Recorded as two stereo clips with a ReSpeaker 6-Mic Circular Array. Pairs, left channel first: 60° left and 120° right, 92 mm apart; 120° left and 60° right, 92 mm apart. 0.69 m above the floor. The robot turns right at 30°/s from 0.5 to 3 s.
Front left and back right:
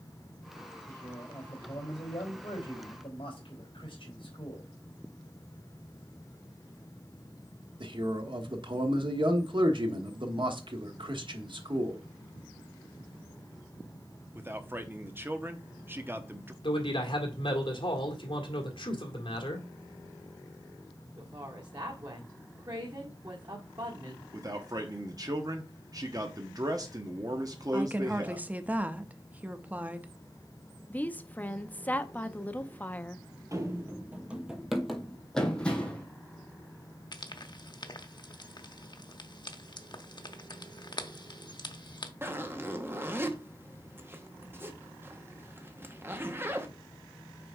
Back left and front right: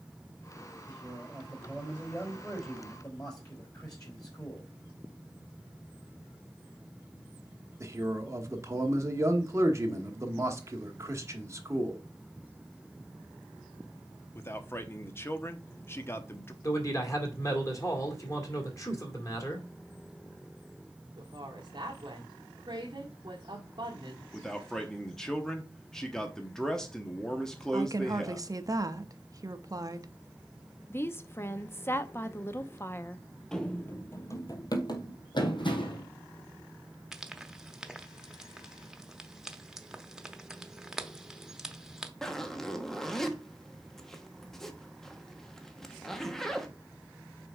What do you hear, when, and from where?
0.9 s a man speaking: 10° left, 3 m; by 4.7 s 75° left, 3 m
7.8 s a man speaking: 115° right, 1.1 m
14.3 s a man speaking: straight behind, 0.8 m
16.6 s a man speaking: 70° left, 1.8 m
21.2 s a woman speaking: 90° right, 1.5 m
24.3 s a man speaking: 155° right, 0.8 m
27.7 s a woman speaking: 55° right, 0.6 m
30.9 s a woman speaking: 110° left, 0.5 m
33.5 s running footsteps: 160° right, 0.9 m; by 36.0 s 135° left, 1.8 m
37.1 s frying: 25° left, 0.7 m
42.2 s a zipper: 160° right, 0.8 m